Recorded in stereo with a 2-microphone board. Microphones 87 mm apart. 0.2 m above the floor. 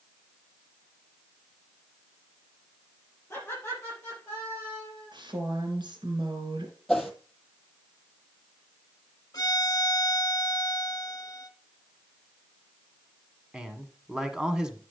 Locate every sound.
3.3 s laughter: 25° left (ahead or behind), 7 m; by 5.1 s centre (ahead or behind), 6.5 m
5.1 s a woman speaking: 60° right (ahead or behind), 3.5 m
6.9 s a whoosh: 5° left (ahead or behind), 1.4 m
9.3 s a violin: 45° left (ahead or behind), 1.2 m
13.5 s a man speaking: 10° right (ahead or behind), 1.5 m